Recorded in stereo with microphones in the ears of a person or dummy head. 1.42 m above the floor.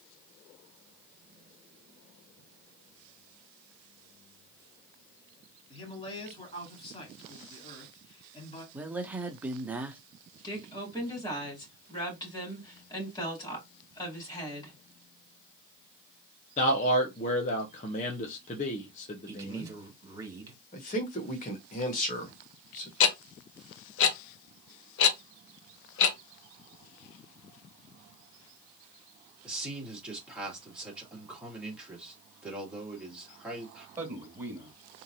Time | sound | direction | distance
5.7 | a man speaking | 30° left (ahead or behind) | 2.5 m
8.7 | a woman speaking | 10° right (ahead or behind) | 0.6 m
10.4 | a woman speaking | 25° left (ahead or behind) | 2.5 m
16.6 | a man speaking | 45° left (ahead or behind) | 0.7 m
19.3 | a man speaking | 20° right (ahead or behind) | 2.5 m
20.7 | a man speaking | 40° left (ahead or behind) | 1.0 m
23.0 | ticking | 70° left (ahead or behind) | 0.8 m
29.4 | a man speaking | 5° right (ahead or behind) | 2 m
34.0 | a man speaking | 15° right (ahead or behind) | 2.5 m